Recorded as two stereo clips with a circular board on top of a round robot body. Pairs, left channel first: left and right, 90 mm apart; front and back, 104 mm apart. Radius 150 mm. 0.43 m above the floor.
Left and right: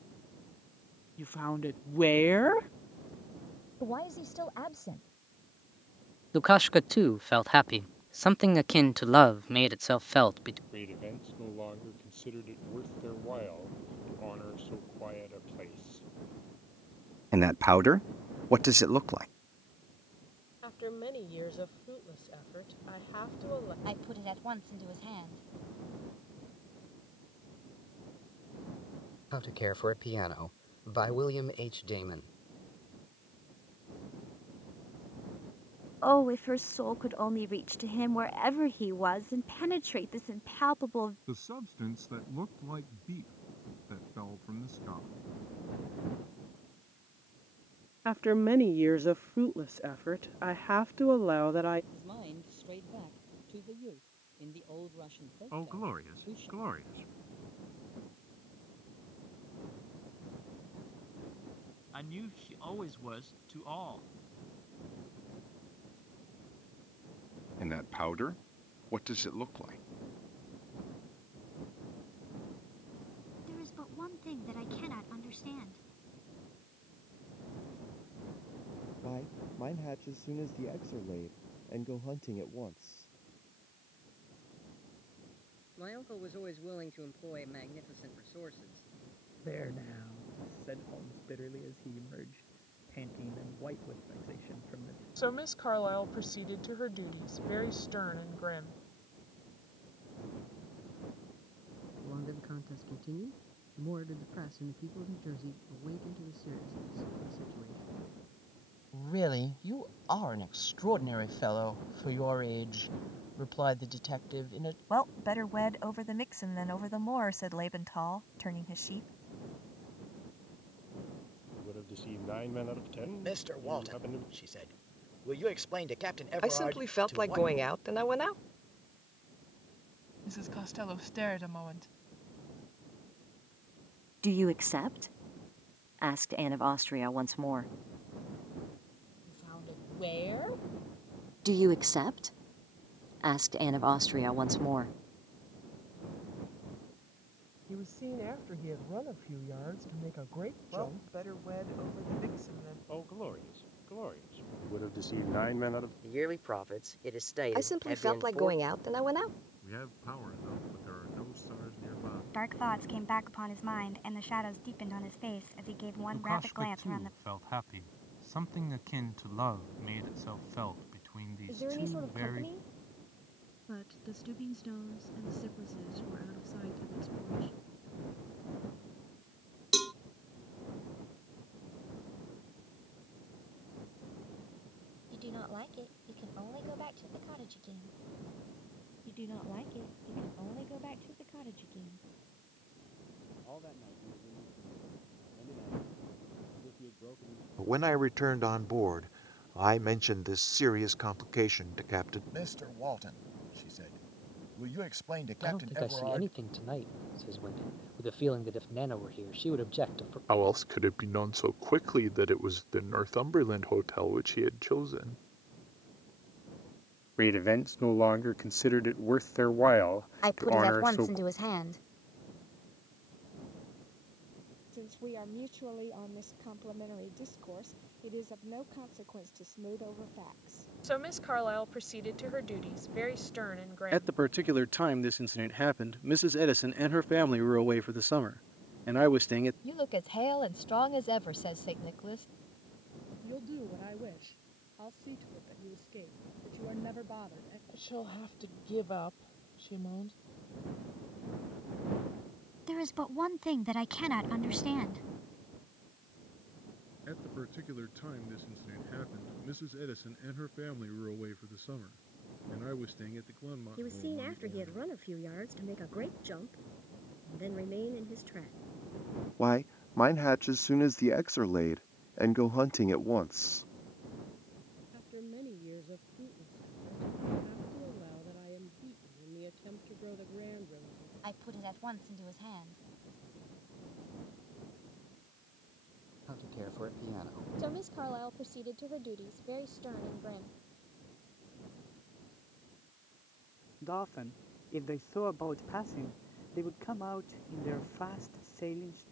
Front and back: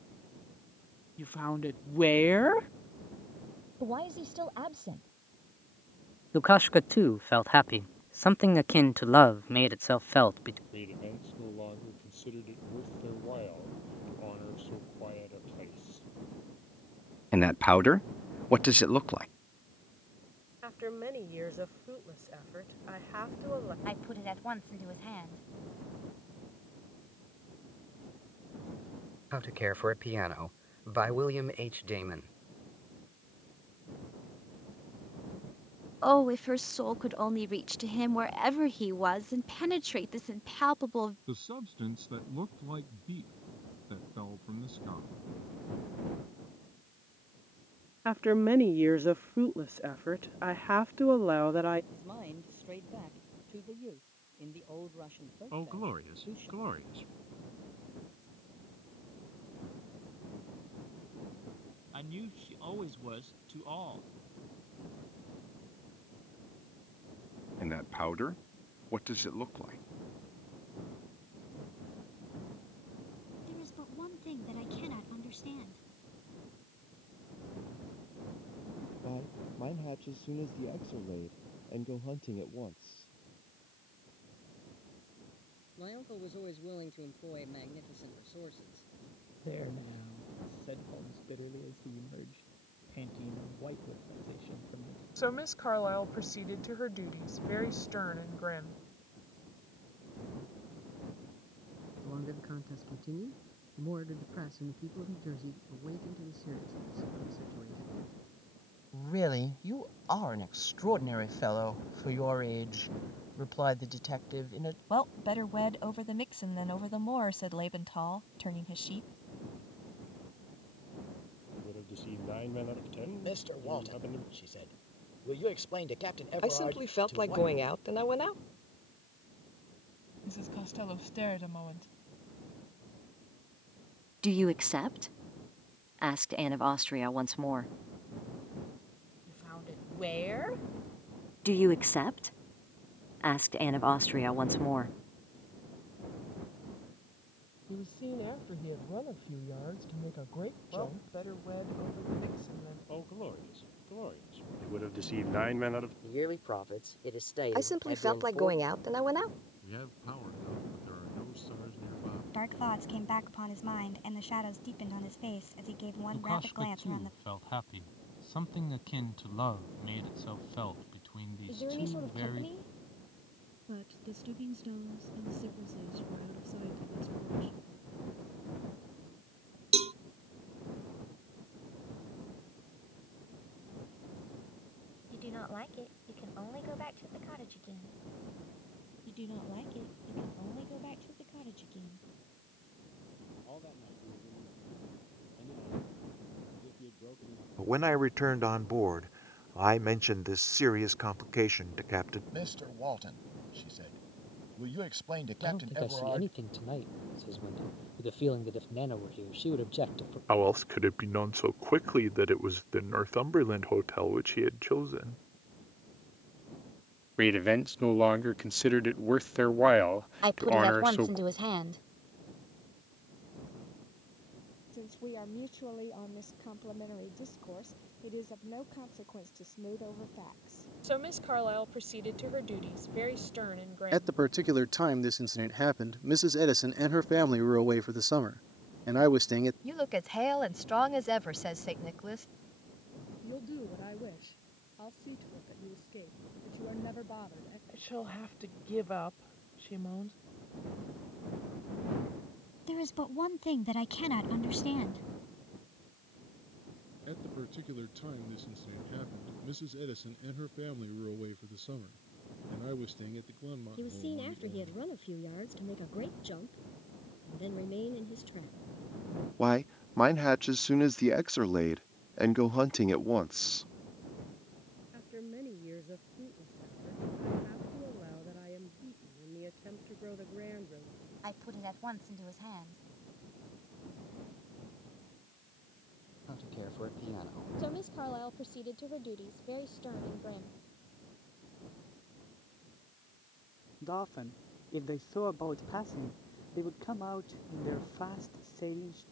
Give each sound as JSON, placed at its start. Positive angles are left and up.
{"t": 1.2, "sound": "a woman speaking", "azimuth_deg": 50}
{"t": 3.8, "sound": "a woman speaking", "azimuth_deg": 140}
{"t": 6.3, "sound": "a man speaking", "azimuth_deg": 5}
{"t": 10.7, "sound": "a man speaking", "azimuth_deg": 10}
{"t": 17.3, "sound": "a man speaking", "azimuth_deg": -65}
{"t": 20.6, "sound": "a woman speaking", "azimuth_deg": 115}
{"t": 23.9, "sound": "a woman speaking", "azimuth_deg": -75}
{"t": 29.3, "sound": "a man speaking", "azimuth_deg": 110}
{"t": 36.0, "sound": "a woman speaking", "azimuth_deg": 85}
{"t": 41.3, "sound": "a man speaking", "azimuth_deg": -145}
{"t": 48.0, "sound": "a woman speaking", "azimuth_deg": -125}
{"t": 51.9, "sound": "a man speaking", "azimuth_deg": -110}
{"t": 55.5, "sound": "a man speaking", "azimuth_deg": -150}
{"t": 61.9, "sound": "a man speaking", "azimuth_deg": 175}
{"t": 67.6, "sound": "a man speaking", "azimuth_deg": 40}
{"t": 73.5, "sound": "a woman speaking", "azimuth_deg": 15}
{"t": 79.0, "sound": "a man speaking", "azimuth_deg": 30}
{"t": 85.8, "sound": "a man speaking", "azimuth_deg": 20}
{"t": 89.4, "sound": "a man speaking", "azimuth_deg": 25}
{"t": 95.2, "sound": "a woman speaking", "azimuth_deg": 55}
{"t": 102.0, "sound": "a man speaking", "azimuth_deg": -130}
{"t": 108.9, "sound": "a woman speaking", "azimuth_deg": 55}
{"t": 114.9, "sound": "a woman speaking", "azimuth_deg": 30}
{"t": 121.5, "sound": "a man speaking", "azimuth_deg": 10}
{"t": 123.2, "sound": "a man speaking", "azimuth_deg": -5}
{"t": 126.4, "sound": "a woman speaking", "azimuth_deg": 10}
{"t": 130.3, "sound": "a woman speaking", "azimuth_deg": 0}
{"t": 134.2, "sound": "a woman speaking", "azimuth_deg": -110}
{"t": 139.3, "sound": "a woman speaking", "azimuth_deg": 80}
{"t": 141.4, "sound": "a woman speaking", "azimuth_deg": -65}
{"t": 147.7, "sound": "a woman speaking", "azimuth_deg": -35}
{"t": 150.7, "sound": "a woman speaking", "azimuth_deg": -35}
{"t": 152.9, "sound": "a man speaking", "azimuth_deg": 20}
{"t": 154.6, "sound": "a man speaking", "azimuth_deg": 100}
{"t": 156.0, "sound": "a man speaking", "azimuth_deg": -5}
{"t": 157.5, "sound": "a woman speaking", "azimuth_deg": -130}
{"t": 159.6, "sound": "a man speaking", "azimuth_deg": 30}
{"t": 162.3, "sound": "a woman speaking", "azimuth_deg": 15}
{"t": 166.1, "sound": "a man speaking", "azimuth_deg": -35}
{"t": 171.5, "sound": "a woman speaking", "azimuth_deg": -25}
{"t": 173.7, "sound": "a woman speaking", "azimuth_deg": 180}
{"t": 179.7, "sound": "a cowbell", "azimuth_deg": 180}
{"t": 185.1, "sound": "a woman speaking", "azimuth_deg": -70}
{"t": 189.1, "sound": "a woman speaking", "azimuth_deg": 20}
{"t": 193.4, "sound": "a man speaking", "azimuth_deg": 25}
{"t": 197.6, "sound": "a man speaking", "azimuth_deg": -125}
{"t": 202.3, "sound": "a man speaking", "azimuth_deg": -140}
{"t": 205.4, "sound": "a man speaking", "azimuth_deg": 15}
{"t": 210.3, "sound": "a man speaking", "azimuth_deg": -120}
{"t": 217.2, "sound": "a man speaking", "azimuth_deg": 95}
{"t": 220.2, "sound": "a woman speaking", "azimuth_deg": 140}
{"t": 224.7, "sound": "a woman speaking", "azimuth_deg": -50}
{"t": 230.8, "sound": "a woman speaking", "azimuth_deg": -175}
{"t": 233.9, "sound": "a man speaking", "azimuth_deg": -145}
{"t": 239.6, "sound": "a woman speaking", "azimuth_deg": 95}
{"t": 243.1, "sound": "a woman speaking", "azimuth_deg": -50}
{"t": 247.7, "sound": "a woman speaking", "azimuth_deg": 75}
{"t": 252.7, "sound": "a woman speaking", "azimuth_deg": -10}
{"t": 257.1, "sound": "a man speaking", "azimuth_deg": -160}
{"t": 263.8, "sound": "a woman speaking", "azimuth_deg": -25}
{"t": 269.4, "sound": "a man speaking", "azimuth_deg": 85}
{"t": 274.9, "sound": "a woman speaking", "azimuth_deg": -115}
{"t": 281.2, "sound": "a woman speaking", "azimuth_deg": -125}
{"t": 286.3, "sound": "a man speaking", "azimuth_deg": -40}
{"t": 287.6, "sound": "a woman speaking", "azimuth_deg": -45}
{"t": 293.8, "sound": "a man speaking", "azimuth_deg": 40}